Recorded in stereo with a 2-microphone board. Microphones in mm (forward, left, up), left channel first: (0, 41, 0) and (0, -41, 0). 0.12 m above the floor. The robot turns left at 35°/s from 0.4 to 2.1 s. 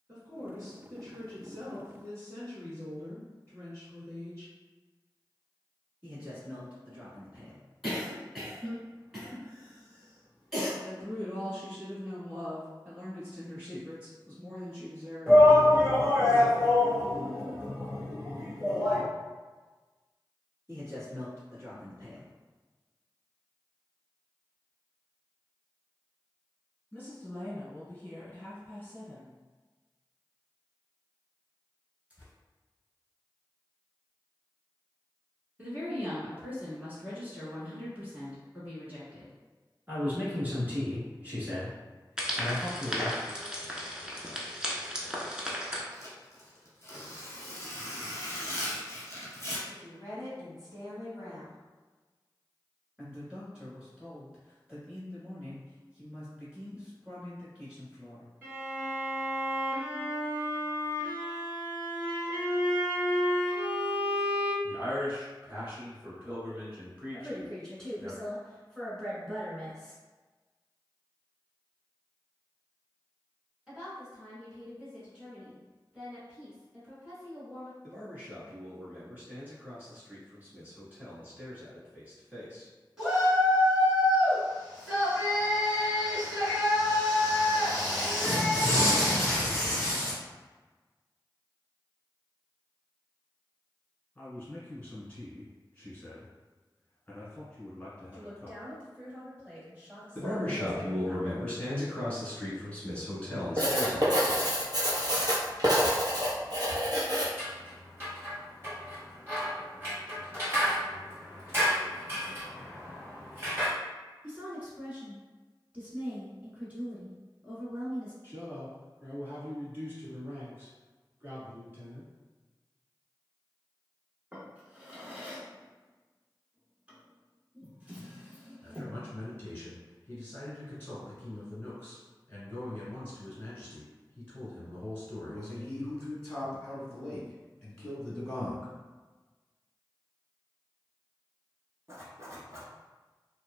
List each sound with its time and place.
0.1 s a woman speaking: 65° right, 1.9 m; by 4.5 s 125° right, 1.9 m
6.0 s a man speaking: 20° right (ahead or behind), 1.2 m
7.8 s a cough: 5° right (ahead or behind), 1.4 m
10.8 s a woman speaking: 10° right (ahead or behind), 1.5 m
15.3 s a shout: 35° right (ahead or behind), 1.5 m
20.7 s a man speaking: 35° right (ahead or behind), 1.6 m
26.9 s a woman speaking: 25° left (ahead or behind), 1.6 m
32.1 s tearing paper: 20° right (ahead or behind), 1.0 m
35.6 s a woman speaking: 20° right (ahead or behind), 1.3 m
39.9 s a man speaking: 20° right (ahead or behind), 1.4 m
42.2 s frying: 10° right (ahead or behind), 0.5 m
45.9 s tearing paper: 35° left (ahead or behind), 1.3 m
49.7 s a woman speaking: 50° right (ahead or behind), 2.0 m
53.0 s a man speaking: 10° right (ahead or behind), 1.4 m
58.4 s a violin: 25° right (ahead or behind), 2.0 m
64.6 s a man speaking: 20° right (ahead or behind), 1.3 m
67.1 s a woman speaking: 10° left (ahead or behind), 1.2 m
73.7 s a woman speaking: 10° right (ahead or behind), 1.5 m
77.8 s a man speaking: 20° right (ahead or behind), 1.6 m
83.0 s a shout: 10° right (ahead or behind), 1.3 m
88.2 s tearing paper: 5° right (ahead or behind), 1.9 m
94.2 s a man speaking: 20° left (ahead or behind), 1.6 m
98.1 s a woman speaking: 20° right (ahead or behind), 2.0 m
100.2 s a man speaking: 15° left (ahead or behind), 1.1 m
103.6 s writing: 55° right (ahead or behind), 0.9 m
107.4 s scissors: 30° right (ahead or behind), 2.0 m
114.2 s a woman speaking: 20° right (ahead or behind), 1.1 m
118.2 s a man speaking: 30° right (ahead or behind), 1.3 m
124.3 s a drawer: 20° right (ahead or behind), 0.8 m
128.6 s a man speaking: 25° left (ahead or behind), 1.1 m
135.3 s a man speaking: 10° left (ahead or behind), 1.1 m
141.9 s a zipper: 35° right (ahead or behind), 0.7 m